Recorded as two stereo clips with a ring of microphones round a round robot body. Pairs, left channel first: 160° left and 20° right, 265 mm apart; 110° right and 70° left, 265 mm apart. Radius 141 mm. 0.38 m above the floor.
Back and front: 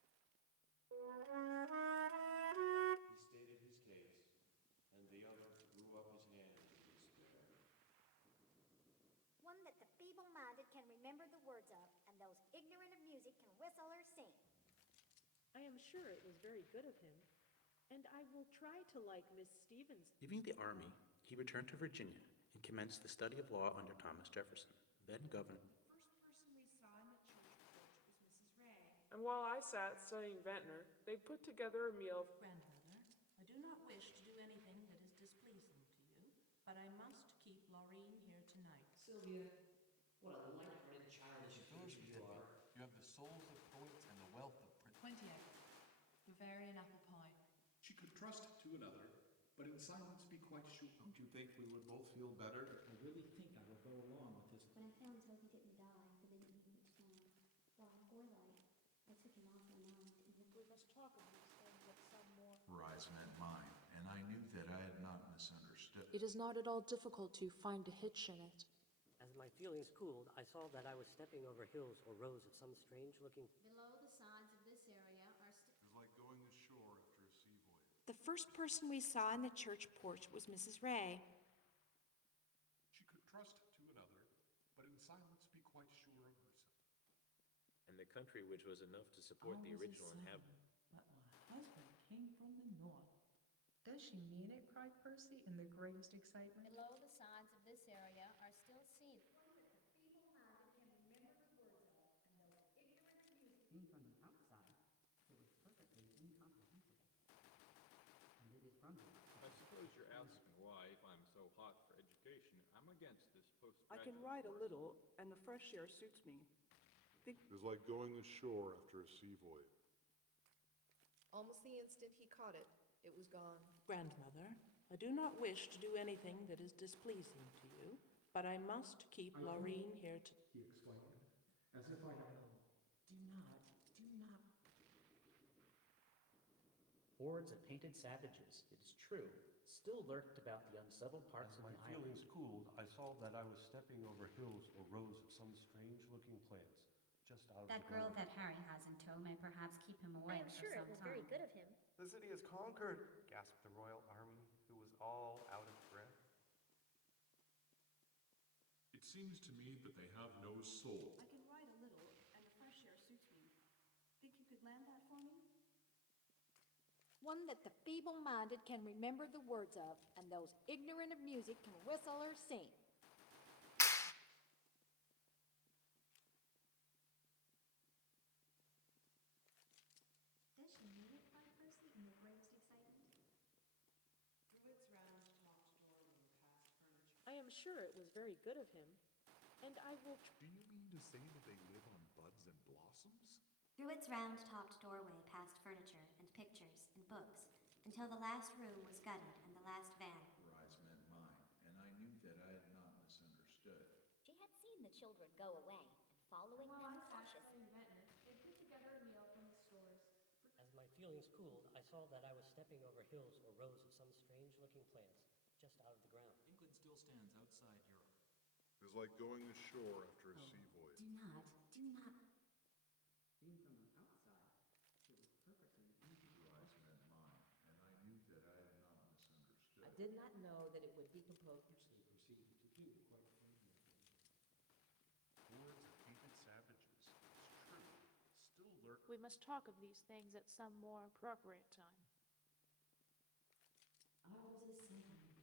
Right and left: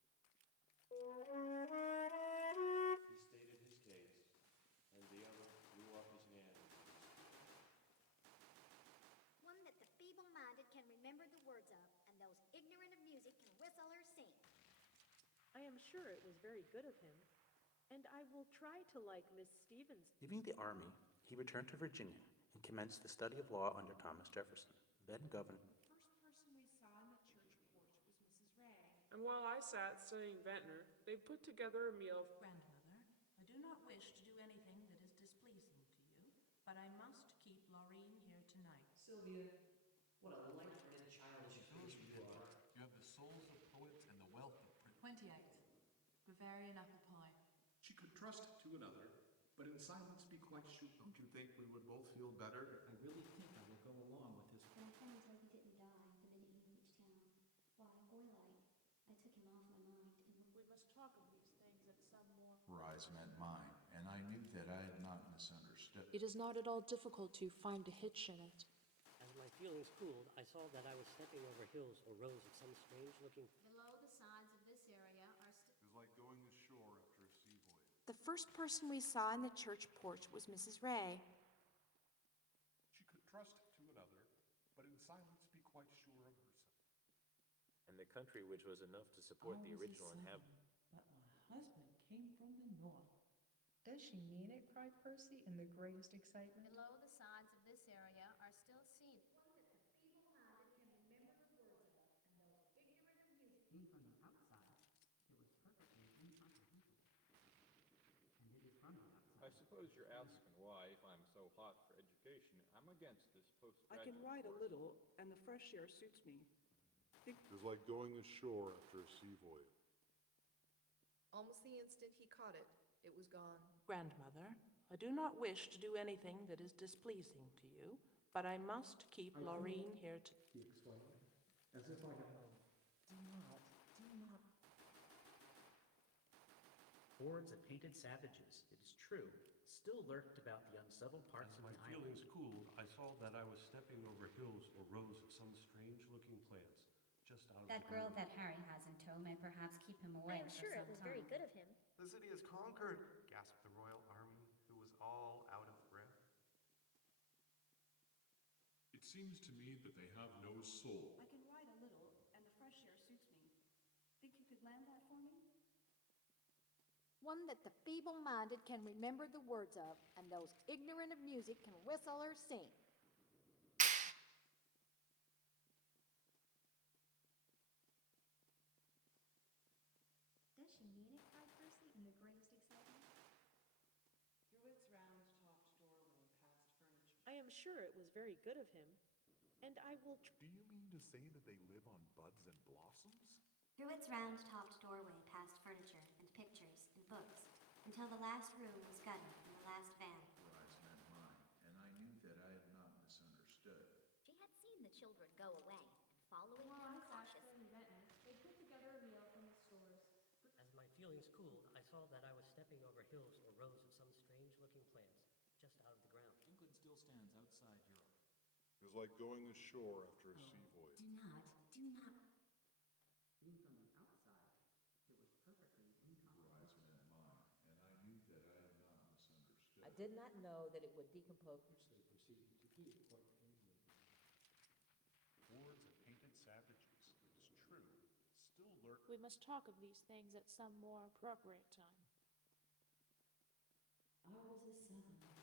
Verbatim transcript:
He stated his case, and the other drew up his hand. One that the feeble-minded can remember the words of, and those ignorant of music can whistle or sing. I am sure it was very good of him, and I will try to like Miss Stevens. Leaving the army, he returned to Virginia and commenced the study of law under Thomas Jefferson, then governor. The first person we saw in the church porch was Missus Ray. And while I sat studying Ventnor, they put together a meal. Grandmother, I do not wish to do anything that is displeasing to you, but I must keep Laureen here tonight. Sylvia, what a light-hearted child as you you are. You have the souls of poets and the wealth of... Twenty-eight. Bavarian apple pie. She could trust to another, but in silence be quite sure. Don't you think we would both feel better? I really think I will go along with this. And parents hope he didn't die for the evening each time. Why, boy light, I took him off my mind. We must talk about these things at some more... Horizon at mine, and I knew that I had not misunderstood. It is not at all difficult to find a hitch in it. As my feelings cooled, I saw that I was stepping over hills or rows of some strange-looking... Below the sides of this area are... St- it was like going ashore after a sea voyage. The first person we saw in the church porch was Missus Ray. She could trust to another, but in silence be quite sure of herself. And the country which was enough to support I the original inhabitant. But my husband came from the north. Does she mean it? Cried Percy in the greatest excitement. Below the sides of this area are still seen. One that the feeble-minded can remember the words of, and those ignorant of music. Seen from the outside, it was perfectly incomprehensible. And it is from I suppose you're asking why, if I'm so hot for education, I'm against this postgraduate I can ride course. a little, and the fresh air suits me. Think it was like going ashore after a sea voyage. Almost the instant he caught it, it was gone. Grandmother, I do not wish to do anything that is displeasing to you, but I must keep Laureen here to... He exclaimed, as if I had... Do not, do not... Hordes of painted savages, it is true, still lurked about the unsettled parts of the island. As my feelings cooled, I saw that I was stepping over hills or rows of some strange-looking plants, just out That girl that Harry has in tow may perhaps keep him away I am sure it was time. very good of him. The city is conquered, gasped the royal army, who was all out of breath. It seems to me that they have no soul. I can ride a little, and the fresh air suits me. Think you could land that for me? One that the feeble-minded can remember the words of, and those ignorant of music can whistle or sing. Does she mean it? Cried Percy in the greatest excitement. Through its round-topped doorway past furniture. I am sure it was very good of him, and I will... Tr- Do you mean to say that they live on buds and blossoms? Through its round-topped doorway past furniture and pictures and books, until the last room was gutted and the last van. Horizon at mine, and I knew that I had not misunderstood. She had seen the children go away, and following them cautious. They put together a meal from the stores. As my feelings cooled, I saw that I was stepping over hills or rows of some strange-looking plants, just out of the ground. England still stands outside Europe. It was like going ashore after a oh, sea voyage. Do not, do not... Seen from the outside, it was perfectly Horizon at mine, and I knew that I had not misunderstood. I did not know that it would decompose. Which they proceeded to do quite plainly. Hordes of painted savages, it's true, still lurk. We must talk of these things at some more appropriate time. I was a son.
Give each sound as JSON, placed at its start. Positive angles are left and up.
{"t": 0.9, "sound": "a flute", "azimuth_deg": -50, "distance_m": 0.8}
{"t": 3.1, "sound": "a man speaking", "azimuth_deg": -25, "distance_m": 9.5}
{"t": 9.4, "sound": "a woman speaking", "azimuth_deg": -100, "distance_m": 1.7}
{"t": 15.5, "sound": "a woman speaking", "azimuth_deg": 170, "distance_m": 1.1}
{"t": 20.2, "sound": "a man speaking", "azimuth_deg": 175, "distance_m": 1.5}
{"t": 25.7, "sound": "a woman speaking", "azimuth_deg": -35, "distance_m": 7.5}
{"t": 29.1, "sound": "a woman speaking", "azimuth_deg": 80, "distance_m": 1.6}
{"t": 32.4, "sound": "a woman speaking", "azimuth_deg": -70, "distance_m": 3.5}
{"t": 39.0, "sound": "a man speaking", "azimuth_deg": 40, "distance_m": 9.5}
{"t": 41.5, "sound": "a man speaking", "azimuth_deg": -110, "distance_m": 3.0}
{"t": 45.0, "sound": "a woman speaking", "azimuth_deg": 95, "distance_m": 4.0}
{"t": 47.8, "sound": "a man speaking", "azimuth_deg": 100, "distance_m": 5.0}
{"t": 51.0, "sound": "a man speaking", "azimuth_deg": 45, "distance_m": 3.5}
{"t": 52.9, "sound": "a man speaking", "azimuth_deg": 50, "distance_m": 6.5}
{"t": 54.8, "sound": "a woman speaking", "azimuth_deg": 60, "distance_m": 8.5}
{"t": 60.5, "sound": "a woman speaking", "azimuth_deg": 95, "distance_m": 2.0}
{"t": 62.7, "sound": "a man speaking", "azimuth_deg": -5, "distance_m": 4.0}
{"t": 66.1, "sound": "a woman speaking", "azimuth_deg": 30, "distance_m": 0.8}
{"t": 69.2, "sound": "a man speaking", "azimuth_deg": 85, "distance_m": 1.0}
{"t": 73.6, "sound": "a woman speaking", "azimuth_deg": 50, "distance_m": 4.0}
{"t": 75.8, "sound": "a man speaking", "azimuth_deg": -15, "distance_m": 3.0}
{"t": 78.1, "sound": "a woman speaking", "azimuth_deg": -175, "distance_m": 1.1}
{"t": 82.9, "sound": "a man speaking", "azimuth_deg": -15, "distance_m": 2.5}
{"t": 87.9, "sound": "a man speaking", "azimuth_deg": 140, "distance_m": 1.4}
{"t": 89.4, "sound": "a woman speaking", "azimuth_deg": 20, "distance_m": 3.5}
{"t": 93.8, "sound": "a woman speaking", "azimuth_deg": 10, "distance_m": 2.5}
{"t": 96.6, "sound": "a woman speaking", "azimuth_deg": -135, "distance_m": 2.0}
{"t": 99.3, "sound": "a woman speaking", "azimuth_deg": 105, "distance_m": 7.5}
{"t": 103.7, "sound": "a man speaking", "azimuth_deg": -100, "distance_m": 4.5}
{"t": 109.4, "sound": "a man speaking", "azimuth_deg": 150, "distance_m": 1.4}
{"t": 113.9, "sound": "a woman speaking", "azimuth_deg": -125, "distance_m": 1.3}
{"t": 117.5, "sound": "a man speaking", "azimuth_deg": 20, "distance_m": 1.0}
{"t": 121.3, "sound": "a woman speaking", "azimuth_deg": 30, "distance_m": 1.5}
{"t": 123.9, "sound": "a woman speaking", "azimuth_deg": 150, "distance_m": 1.4}
{"t": 129.3, "sound": "a man speaking", "azimuth_deg": -10, "distance_m": 6.0}
{"t": 132.3, "sound": "a woman speaking", "azimuth_deg": -10, "distance_m": 2.5}
{"t": 137.2, "sound": "a man speaking", "azimuth_deg": -90, "distance_m": 1.8}
{"t": 141.4, "sound": "a man speaking", "azimuth_deg": 50, "distance_m": 2.5}
{"t": 147.7, "sound": "a woman speaking", "azimuth_deg": 15, "distance_m": 2.5}
{"t": 150.3, "sound": "a woman speaking", "azimuth_deg": -65, "distance_m": 1.4}
{"t": 152.0, "sound": "a man speaking", "azimuth_deg": -120, "distance_m": 2.5}
{"t": 158.9, "sound": "a man speaking", "azimuth_deg": -60, "distance_m": 4.5}
{"t": 161.2, "sound": "a woman speaking", "azimuth_deg": -55, "distance_m": 3.5}
{"t": 167.2, "sound": "a woman speaking", "azimuth_deg": -165, "distance_m": 0.8}
{"t": 173.8, "sound": "a clap", "azimuth_deg": 90, "distance_m": 0.8}
{"t": 180.6, "sound": "a woman speaking", "azimuth_deg": -20, "distance_m": 4.5}
{"t": 184.5, "sound": "a woman speaking", "azimuth_deg": -15, "distance_m": 9.0}
{"t": 187.3, "sound": "a woman speaking", "azimuth_deg": 105, "distance_m": 0.9}
{"t": 190.4, "sound": "a man speaking", "azimuth_deg": 170, "distance_m": 1.2}
{"t": 193.8, "sound": "a woman speaking", "azimuth_deg": 70, "distance_m": 4.0}
{"t": 200.4, "sound": "a man speaking", "azimuth_deg": 90, "distance_m": 6.5}
{"t": 204.2, "sound": "a woman speaking", "azimuth_deg": -140, "distance_m": 1.7}
{"t": 206.6, "sound": "a woman speaking", "azimuth_deg": -25, "distance_m": 4.5}
{"t": 210.6, "sound": "a man speaking", "azimuth_deg": -85, "distance_m": 2.5}
{"t": 216.5, "sound": "a man speaking", "azimuth_deg": -40, "distance_m": 3.5}
{"t": 218.8, "sound": "a man speaking", "azimuth_deg": -170, "distance_m": 1.3}
{"t": 220.3, "sound": "a woman speaking", "azimuth_deg": -65, "distance_m": 5.5}
{"t": 223.4, "sound": "a man speaking", "azimuth_deg": 90, "distance_m": 6.0}
{"t": 226.3, "sound": "a man speaking", "azimuth_deg": -45, "distance_m": 6.5}
{"t": 229.8, "sound": "a woman speaking", "azimuth_deg": -20, "distance_m": 1.5}
{"t": 231.7, "sound": "a man speaking", "azimuth_deg": -5, "distance_m": 8.5}
{"t": 235.5, "sound": "a man speaking", "azimuth_deg": -55, "distance_m": 2.5}
{"t": 239.1, "sound": "a woman speaking", "azimuth_deg": 55, "distance_m": 0.8}
{"t": 244.2, "sound": "a woman speaking", "azimuth_deg": 5, "distance_m": 9.0}